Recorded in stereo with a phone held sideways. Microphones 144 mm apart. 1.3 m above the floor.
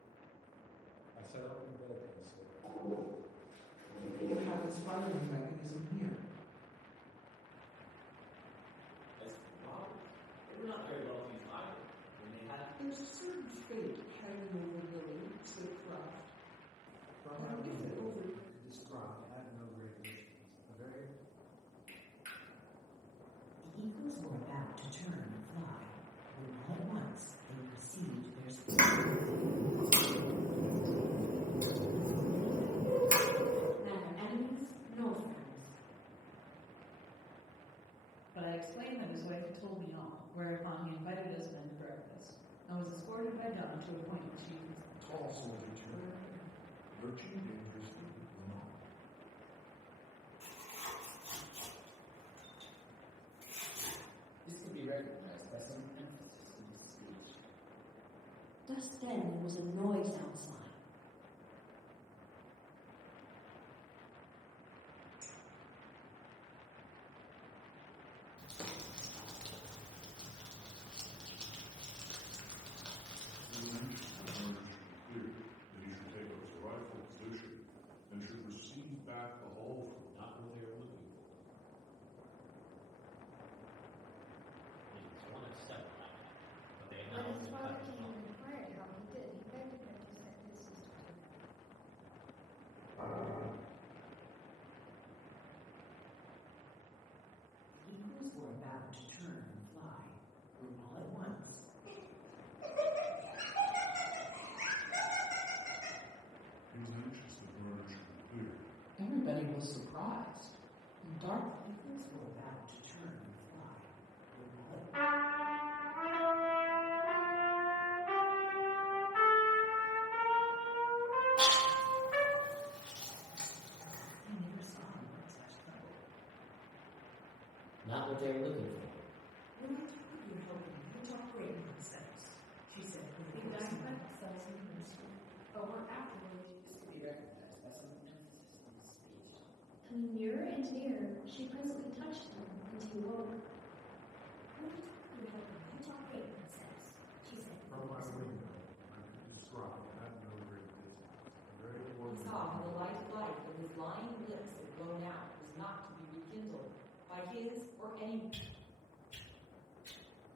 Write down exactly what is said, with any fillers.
I said I'll be better case. You have this firing mechanism here. That's the problem. They were not very well used either. When they had There's a certain fate hanging over Lily to the craft. From how do you over to describe had no regulations. A very The eagles were about to turn and fly, when all at once they perceived their speed. Neither enemies nor friends. But I explained that his wife had told me all, whereupon he invited us men to breakfast, and was escorted by Don to a point which he was tall soldier turned, virtue dangerously remote. This could be recognized by some emphasis in the speech. Just then there was a noise outside. Were about to turn and fly, when all at once he was anxious that the order should be clear. Everybody was surprised. The dark figures were about to turn and fly, when all at I never saw him in such trouble. Not what they were looking for. Well, I told you how we operate themselves, she said. They recognize themselves in the street. But we're afterwards used to be recognized by some emphasis in the speech. Coming nearer and nearer, she presently touched him, and he woke. Well, I told you how we operate themselves, she said. From my window, I could describe at no great distance. Very important. He saw how the light of life that his lying lips had blown out was not to be rekindled by his or any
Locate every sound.
1.1 s a man speaking: 60° left (ahead or behind), 0.6 m
2.6 s a toilet flushing: 60° left (ahead or behind), 0.6 m
4.3 s a woman speaking: 10° right (ahead or behind), 1.0 m
9.2 s a man speaking: 50° left (ahead or behind), 1.5 m
12.8 s a woman speaking: 40° right (ahead or behind), 0.6 m
17.2 s a man speaking: 25° right (ahead or behind), 0.6 m
20.0 s cutlery clinking: 70° left (ahead or behind), 1.5 m
23.6 s a woman speaking: 50° left (ahead or behind), 0.9 m
28.7 s a pop: 70° right (ahead or behind), 0.5 m
33.8 s a woman speaking: 30° left (ahead or behind), 1.1 m
38.4 s a woman speaking: 75° left (ahead or behind), 0.9 m
44.9 s a man speaking: 40° left (ahead or behind), 1.0 m
50.4 s tearing paper: 45° left (ahead or behind), 1.0 m
54.5 s a man speaking: 75° left (ahead or behind), 1.9 m
58.7 s a woman speaking: 35° right (ahead or behind), 0.8 m
65.2 s a clink: 30° right (ahead or behind), 0.9 m
68.4 s crumpling: 10° left (ahead or behind), 0.7 m
73.5 s a man speaking: 45° left (ahead or behind), 1.4 m
80.1 s a man speaking: 70° left (ahead or behind), 1.3 m
84.9 s a man speaking: 30° right (ahead or behind), 0.6 m
87.1 s a woman speaking: 5° right (ahead or behind), 0.7 m
93.0 s boiling: 65° left (ahead or behind), 1.8 m
97.7 s a woman speaking: 10° left (ahead or behind), 1.0 m
101.8 s laughter: 70° left (ahead or behind), 1.8 m
106.7 s a man speaking: 75° left (ahead or behind), 0.6 m
109.0 s a woman speaking: 35° right (ahead or behind), 0.9 m
111.5 s a woman speaking: 65° left (ahead or behind), 1.3 m
114.9 s a trumpet: 5° left (ahead or behind), 1.9 m
121.4 s a splash: 10° left (ahead or behind), 0.8 m
124.2 s a man speaking: 50° left (ahead or behind), 0.8 m
127.8 s a man speaking: 35° left (ahead or behind), 0.7 m
129.6 s a woman speaking: 75° left (ahead or behind), 1.0 m
133.3 s a woman speaking: 20° left (ahead or behind), 1.4 m
136.6 s a man speaking: 70° right (ahead or behind), 1.1 m
139.8 s a woman speaking: 5° left (ahead or behind), 1.3 m
144.6 s a woman speaking: 65° left (ahead or behind), 1.7 m
147.7 s a man speaking: 15° left (ahead or behind), 0.7 m
152.1 s a woman speaking: 35° left (ahead or behind), 1.1 m
158.3 s a whoosh: 60° left (ahead or behind), 1.7 m